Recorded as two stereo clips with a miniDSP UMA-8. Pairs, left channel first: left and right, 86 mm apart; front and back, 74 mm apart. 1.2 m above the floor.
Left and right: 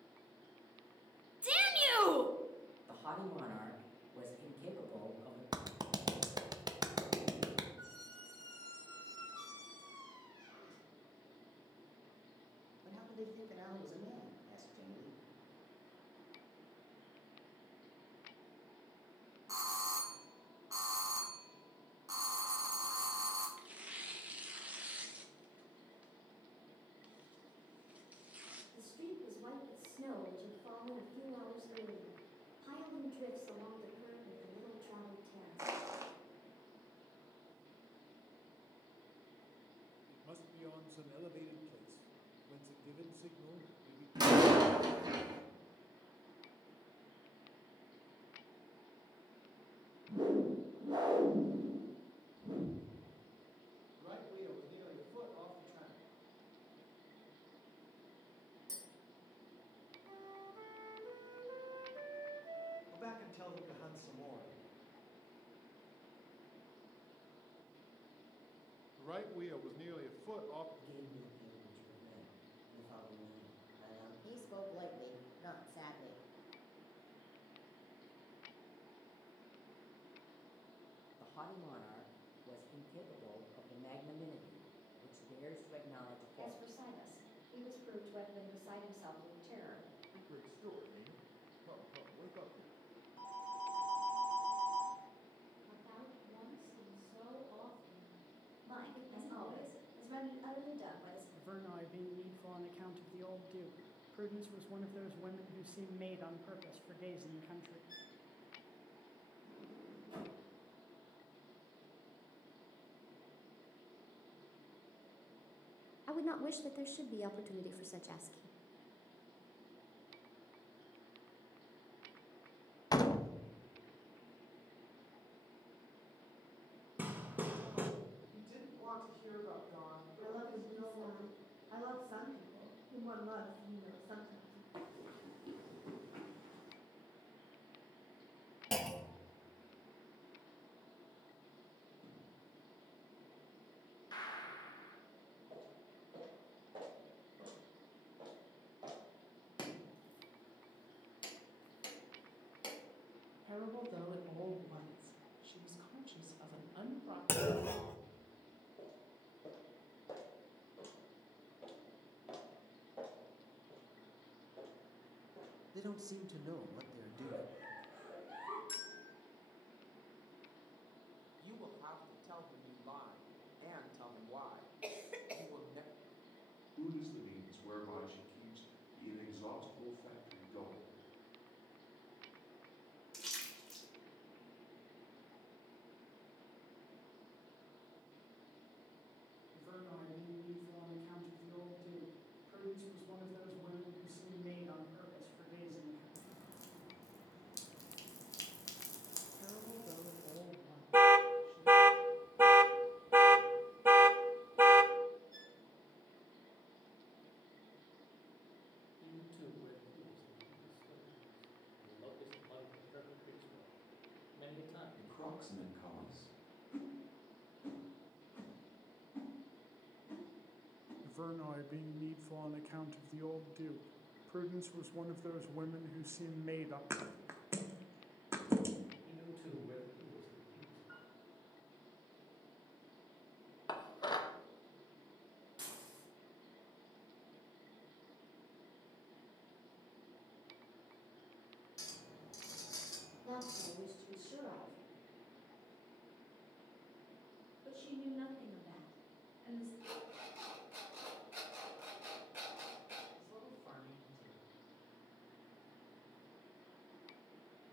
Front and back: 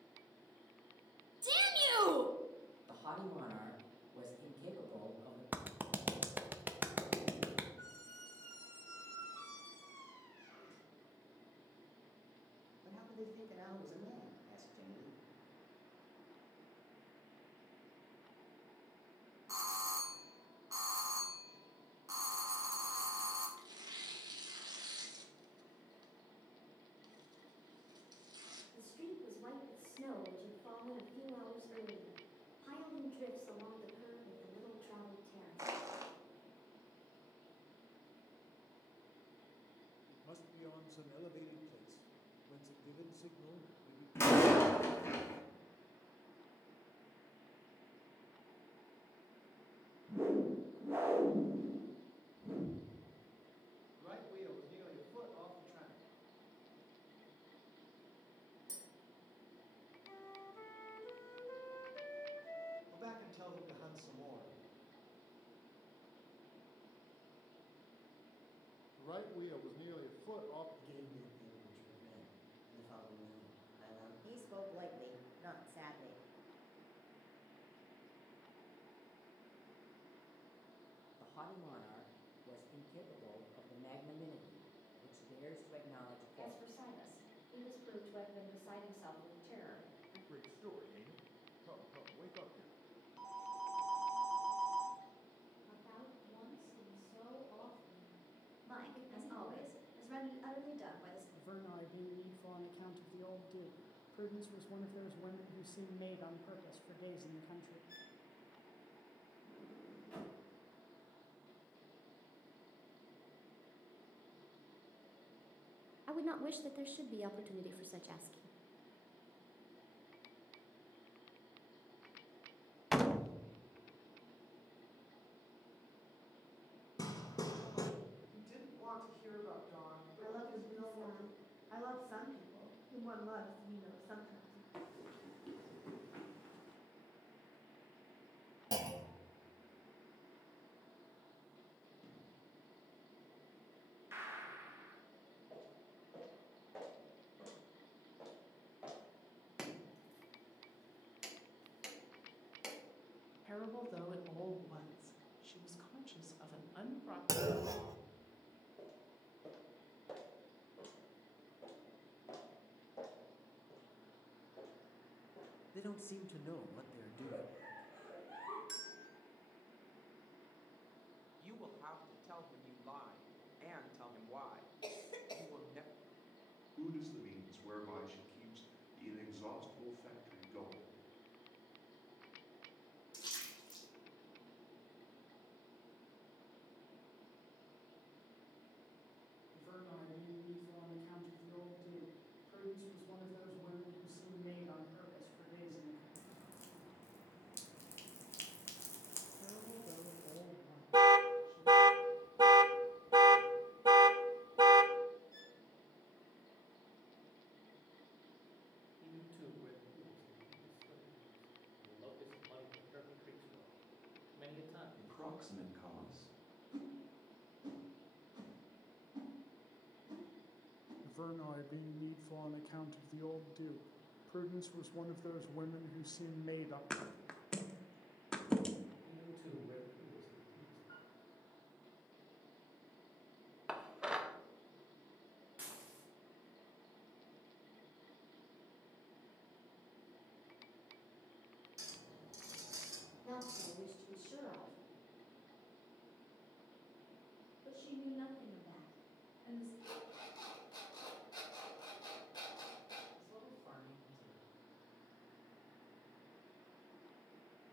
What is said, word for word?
Damn you! The haughty monarch was incapable of... But how could they think that Alan was a man? Asked Jamie. The street was white with snow which had fallen a few hours earlier, piled in drifts along the curb of the little traveled terrace. It must be on some elevated place, whence a given signal may be... Right wheel was nearly a foot off the track. Back and tell them to hunt some more. The right wheel was nearly a foot off. Gave me a feeling to remain. You follow me. Um, he spoke lightly, not sadly. The haughty monarch was incapable of the magnanimity which dares to acknowledge a fault. As for Silas, he was proved to have been beside himself with terror. Great story, Nina. Come, come, wake up here. Mike, as always, was rendered utterly dumb by this. Vernoy being needful on account of the old Duke. Prudence was one of those women who seem made on purpose for days in the country. I would not wish that there should be opportunity for such asking. To hear about Dawn. I love his real woman. I love some people whom one loves, you know, sometimes. Terrible though it all was, she was conscious of an unprofitable. They don't seem to know what they're doing. You will have to tell him you lied, and tell him why. He will never... Food is the means whereby she keeps the inexhaustible factory going. Vernoy being needful on account of the old Duke. Prudence was one of those women who seemed made on purpose for days in the country. Terrible though it all was. You too were fools in these stories. The love is the body of Trevor Creekswell. Many a time. The proximate cause. Vernoy being needful on account of the old Duke. Prudence was one of those women who seemed made up. You too were fools. That's what I wish to be sure of. But she knew nothing of that. And this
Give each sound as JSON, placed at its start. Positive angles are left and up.
{"t": 1.4, "sound": "a shout", "azimuth_deg": -165, "distance_m": 0.7}
{"t": 2.9, "sound": "a man speaking", "azimuth_deg": -155, "distance_m": 2.0}
{"t": 5.5, "sound": "a clap", "azimuth_deg": -120, "distance_m": 0.6}
{"t": 7.8, "sound": "a squeak", "azimuth_deg": -50, "distance_m": 4.5}
{"t": 12.8, "sound": "a man speaking", "azimuth_deg": -135, "distance_m": 1.4}
{"t": 19.5, "sound": "a doorbell", "azimuth_deg": -135, "distance_m": 1.7}
{"t": 23.6, "sound": "tearing paper", "azimuth_deg": -160, "distance_m": 1.0}
{"t": 28.7, "sound": "a woman speaking", "azimuth_deg": -70, "distance_m": 3.5}
{"t": 35.6, "sound": "crushing", "azimuth_deg": -140, "distance_m": 1.0}
{"t": 40.1, "sound": "a man speaking", "azimuth_deg": -35, "distance_m": 0.8}
{"t": 44.1, "sound": "a door slam", "azimuth_deg": -55, "distance_m": 1.5}
{"t": 50.1, "sound": "a whoosh", "azimuth_deg": -120, "distance_m": 1.4}
{"t": 54.0, "sound": "a man speaking", "azimuth_deg": -110, "distance_m": 1.8}
{"t": 58.7, "sound": "tapping", "azimuth_deg": -40, "distance_m": 2.5}
{"t": 60.1, "sound": "a flute", "azimuth_deg": -55, "distance_m": 0.5}
{"t": 62.9, "sound": "a man speaking", "azimuth_deg": 155, "distance_m": 1.7}
{"t": 69.0, "sound": "a man speaking", "azimuth_deg": 0, "distance_m": 0.8}
{"t": 70.8, "sound": "a man speaking", "azimuth_deg": -85, "distance_m": 2.5}
{"t": 74.2, "sound": "a woman speaking", "azimuth_deg": 125, "distance_m": 0.8}
{"t": 81.2, "sound": "a man speaking", "azimuth_deg": 40, "distance_m": 0.6}
{"t": 86.4, "sound": "a woman speaking", "azimuth_deg": -60, "distance_m": 4.0}
{"t": 90.3, "sound": "a man speaking", "azimuth_deg": -110, "distance_m": 0.6}
{"t": 93.2, "sound": "a phone ringing", "azimuth_deg": 100, "distance_m": 1.4}
{"t": 95.7, "sound": "a woman speaking", "azimuth_deg": -65, "distance_m": 1.7}
{"t": 98.7, "sound": "a woman speaking", "azimuth_deg": -100, "distance_m": 2.5}
{"t": 101.3, "sound": "a man speaking", "azimuth_deg": -15, "distance_m": 0.5}
{"t": 107.9, "sound": "a violin", "azimuth_deg": -130, "distance_m": 3.0}
{"t": 109.4, "sound": "a sliding door", "azimuth_deg": -80, "distance_m": 2.5}
{"t": 116.1, "sound": "a woman speaking", "azimuth_deg": 130, "distance_m": 0.6}
{"t": 122.9, "sound": "a door slam", "azimuth_deg": 85, "distance_m": 0.5}
{"t": 127.0, "sound": "hammering", "azimuth_deg": -25, "distance_m": 0.7}
{"t": 128.3, "sound": "a woman speaking", "azimuth_deg": -90, "distance_m": 4.0}
{"t": 130.2, "sound": "a woman speaking", "azimuth_deg": -100, "distance_m": 1.4}
{"t": 134.7, "sound": "running footsteps", "azimuth_deg": -90, "distance_m": 2.5}
{"t": 138.7, "sound": "a clunk", "azimuth_deg": 175, "distance_m": 0.7}
{"t": 142.0, "sound": "an explosion", "azimuth_deg": -90, "distance_m": 1.8}
{"t": 144.1, "sound": "a gunshot", "azimuth_deg": 125, "distance_m": 1.3}
{"t": 145.5, "sound": "footsteps", "azimuth_deg": -75, "distance_m": 4.5}
{"t": 149.6, "sound": "chopping", "azimuth_deg": 95, "distance_m": 1.5}
{"t": 153.4, "sound": "a woman speaking", "azimuth_deg": -85, "distance_m": 1.1}
{"t": 157.3, "sound": "a clunk", "azimuth_deg": 150, "distance_m": 0.6}
{"t": 158.8, "sound": "footsteps", "azimuth_deg": 100, "distance_m": 2.0}
{"t": 165.7, "sound": "a man speaking", "azimuth_deg": -55, "distance_m": 0.7}
{"t": 167.1, "sound": "a giggle", "azimuth_deg": -25, "distance_m": 4.5}
{"t": 168.7, "sound": "a bell", "azimuth_deg": 85, "distance_m": 2.5}
{"t": 171.4, "sound": "a woman speaking", "azimuth_deg": -105, "distance_m": 1.0}
{"t": 174.8, "sound": "a cough", "azimuth_deg": -15, "distance_m": 1.2}
{"t": 176.8, "sound": "a man speaking", "azimuth_deg": 85, "distance_m": 2.5}
{"t": 183.1, "sound": "a splash", "azimuth_deg": 5, "distance_m": 2.0}
{"t": 189.5, "sound": "a man speaking", "azimuth_deg": -40, "distance_m": 2.5}
{"t": 196.2, "sound": "dripping", "azimuth_deg": 50, "distance_m": 1.1}
{"t": 199.4, "sound": "a woman speaking", "azimuth_deg": 10, "distance_m": 0.9}
{"t": 200.9, "sound": "an alarm", "azimuth_deg": -155, "distance_m": 0.5}
{"t": 205.3, "sound": "a violin", "azimuth_deg": -45, "distance_m": 3.0}
{"t": 209.0, "sound": "a man speaking", "azimuth_deg": 110, "distance_m": 1.4}
{"t": 215.0, "sound": "a man speaking", "azimuth_deg": 100, "distance_m": 1.9}
{"t": 216.7, "sound": "a whoosh", "azimuth_deg": 160, "distance_m": 1.4}
{"t": 221.0, "sound": "a man speaking", "azimuth_deg": -30, "distance_m": 0.5}
{"t": 226.9, "sound": "a thud", "azimuth_deg": -70, "distance_m": 0.8}
{"t": 229.1, "sound": "a man speaking", "azimuth_deg": -155, "distance_m": 3.5}
{"t": 230.9, "sound": "a piano", "azimuth_deg": -15, "distance_m": 3.5}
{"t": 233.7, "sound": "dishes clattering", "azimuth_deg": 100, "distance_m": 0.6}
{"t": 235.6, "sound": "dishes clattering", "azimuth_deg": -115, "distance_m": 3.0}
{"t": 241.8, "sound": "a clink", "azimuth_deg": 135, "distance_m": 1.7}
{"t": 243.2, "sound": "a woman speaking", "azimuth_deg": -75, "distance_m": 3.5}
{"t": 247.7, "sound": "a woman speaking", "azimuth_deg": -25, "distance_m": 2.5}
{"t": 249.8, "sound": "an alarm clock", "azimuth_deg": -25, "distance_m": 3.0}
{"t": 253.2, "sound": "a man speaking", "azimuth_deg": -150, "distance_m": 3.0}